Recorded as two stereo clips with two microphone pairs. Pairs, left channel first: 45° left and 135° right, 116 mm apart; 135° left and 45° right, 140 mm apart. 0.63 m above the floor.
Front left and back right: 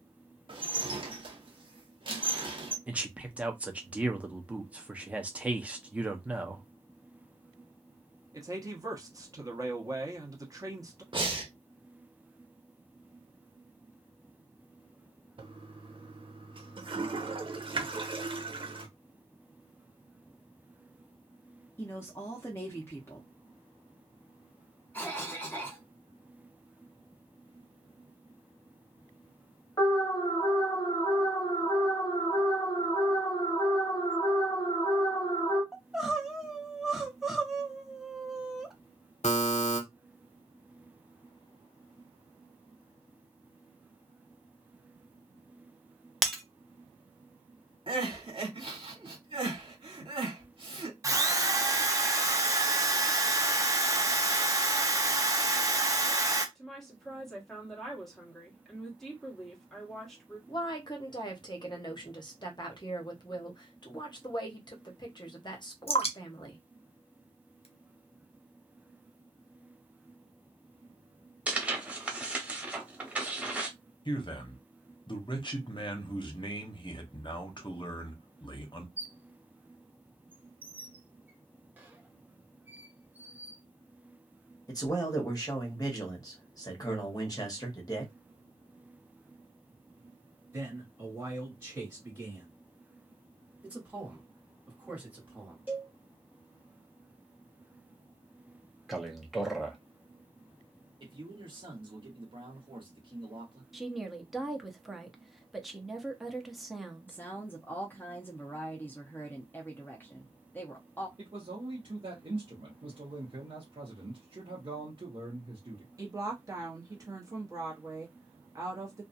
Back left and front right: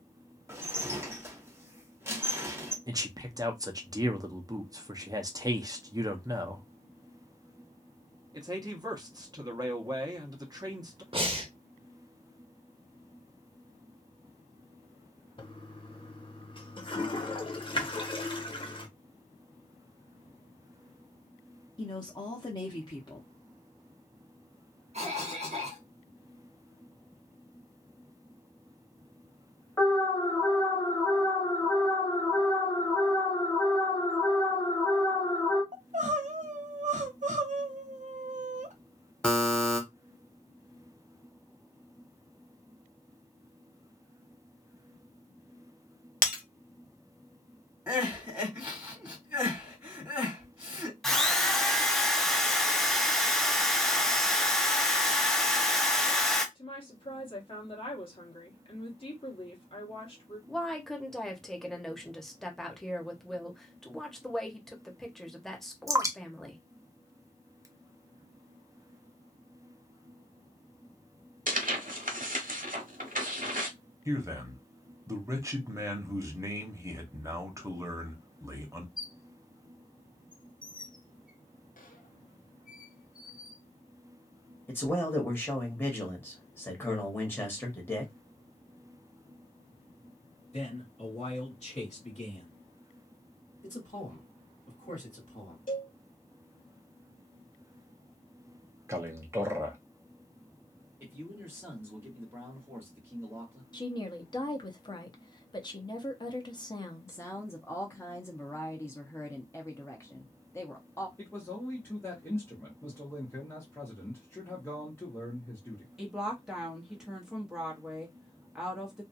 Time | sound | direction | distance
0.5 | dishes clattering | 110° right | 0.8 m
2.9 | a man speaking | 70° right | 0.6 m
8.3 | a man speaking | 90° right | 0.8 m
11.1 | breathing | 95° right | 0.7 m
15.4 | a toilet flushing | 170° right | 0.5 m
21.8 | a woman speaking | 100° left | 0.7 m
24.9 | a cough | 25° right | 1.2 m
29.8 | an alarm | 80° left | 1.1 m
35.7 | crying | 50° right | 0.6 m
39.2 | a buzzer | 50° left | 0.7 m
46.2 | breaking glass | 135° left | 0.7 m
47.9 | crying | 120° right | 1.8 m
51.0 | a drill | 140° right | 0.6 m
56.5 | a woman speaking | 130° left | 1.3 m
60.5 | a woman speaking | 50° left | 0.8 m
65.9 | dripping | 20° left | 0.6 m
71.5 | tearing paper | 55° right | 0.9 m
74.0 | a man speaking | 15° left | 0.7 m
79.0 | a squeak | 150° left | 0.6 m
84.7 | a man speaking | 70° left | 1.0 m
90.5 | a man speaking | 155° left | 1.9 m
93.6 | a man speaking | 150° left | 1.5 m
95.7 | a cowbell | 150° left | 1.2 m
98.9 | a man speaking | 50° right | 0.5 m
101.0 | a man speaking | 115° right | 1.4 m
103.7 | a woman speaking | 135° left | 0.6 m
107.1 | a woman speaking | 90° left | 0.6 m
111.2 | a man speaking | 155° right | 1.0 m
116.0 | a woman speaking | 125° right | 1.1 m